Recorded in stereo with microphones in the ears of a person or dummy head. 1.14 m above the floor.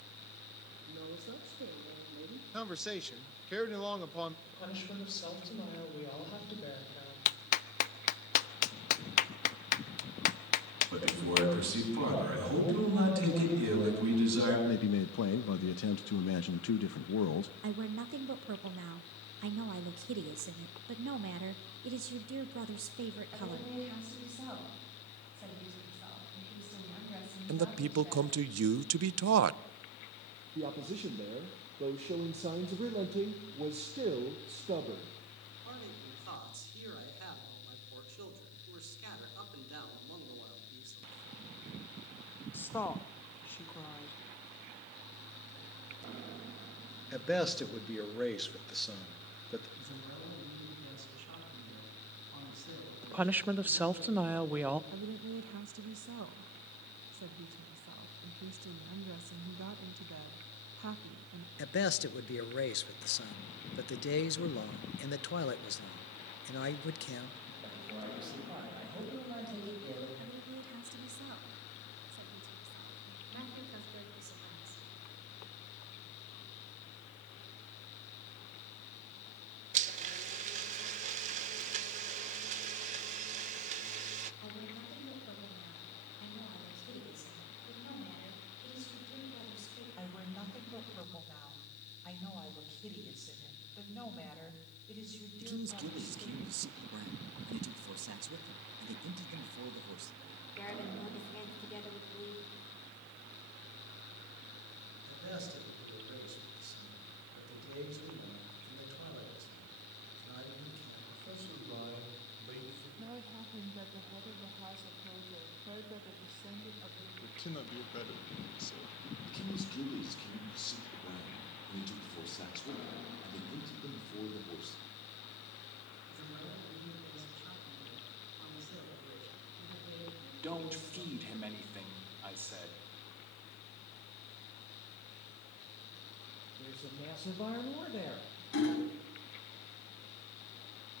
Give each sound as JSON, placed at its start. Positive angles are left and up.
{"t": 0.8, "sound": "a woman speaking", "side_deg": -75, "distance_m": 1.8}
{"t": 2.5, "sound": "a man speaking", "side_deg": 0, "distance_m": 0.7}
{"t": 4.5, "sound": "a woman speaking", "side_deg": 25, "distance_m": 6.0}
{"t": 7.2, "sound": "a clap", "side_deg": 40, "distance_m": 0.6}
{"t": 10.9, "sound": "a man speaking", "side_deg": -75, "distance_m": 10.0}
{"t": 14.7, "sound": "a man speaking", "side_deg": 70, "distance_m": 0.6}
{"t": 17.6, "sound": "a woman speaking", "side_deg": -70, "distance_m": 0.8}
{"t": 23.3, "sound": "a woman speaking", "side_deg": -5, "distance_m": 8.5}
{"t": 27.5, "sound": "a man speaking", "side_deg": -75, "distance_m": 0.5}
{"t": 30.6, "sound": "a man speaking", "side_deg": -30, "distance_m": 1.3}
{"t": 35.6, "sound": "a man speaking", "side_deg": -85, "distance_m": 3.5}
{"t": 42.5, "sound": "a woman speaking", "side_deg": 10, "distance_m": 1.1}
{"t": 47.1, "sound": "a man speaking", "side_deg": 5, "distance_m": 1.4}
{"t": 49.8, "sound": "a woman speaking", "side_deg": -85, "distance_m": 9.5}
{"t": 53.0, "sound": "a woman speaking", "side_deg": -10, "distance_m": 0.6}
{"t": 54.9, "sound": "a woman speaking", "side_deg": -80, "distance_m": 0.9}
{"t": 61.6, "sound": "a man speaking", "side_deg": 55, "distance_m": 0.9}
{"t": 67.6, "sound": "a man speaking", "side_deg": -25, "distance_m": 8.0}
{"t": 70.2, "sound": "a woman speaking", "side_deg": -60, "distance_m": 2.0}
{"t": 73.3, "sound": "a woman speaking", "side_deg": -50, "distance_m": 4.0}
{"t": 79.7, "sound": "a blender", "side_deg": -40, "distance_m": 1.0}
{"t": 84.4, "sound": "a woman speaking", "side_deg": 45, "distance_m": 5.5}
{"t": 90.0, "sound": "a woman speaking", "side_deg": 5, "distance_m": 6.0}
{"t": 95.4, "sound": "a man speaking", "side_deg": -75, "distance_m": 1.3}
{"t": 100.6, "sound": "a woman speaking", "side_deg": 10, "distance_m": 3.5}
{"t": 105.1, "sound": "a man speaking", "side_deg": -85, "distance_m": 5.5}
{"t": 111.1, "sound": "a man speaking", "side_deg": -45, "distance_m": 5.0}
{"t": 113.0, "sound": "a woman speaking", "side_deg": -20, "distance_m": 2.0}
{"t": 117.2, "sound": "a man speaking", "side_deg": 25, "distance_m": 1.3}
{"t": 119.2, "sound": "a man speaking", "side_deg": 30, "distance_m": 4.0}
{"t": 126.1, "sound": "a woman speaking", "side_deg": -90, "distance_m": 10.0}
{"t": 130.4, "sound": "a man speaking", "side_deg": -10, "distance_m": 2.0}
{"t": 136.6, "sound": "a man speaking", "side_deg": 20, "distance_m": 2.0}
{"t": 138.5, "sound": "hammering", "side_deg": 65, "distance_m": 3.0}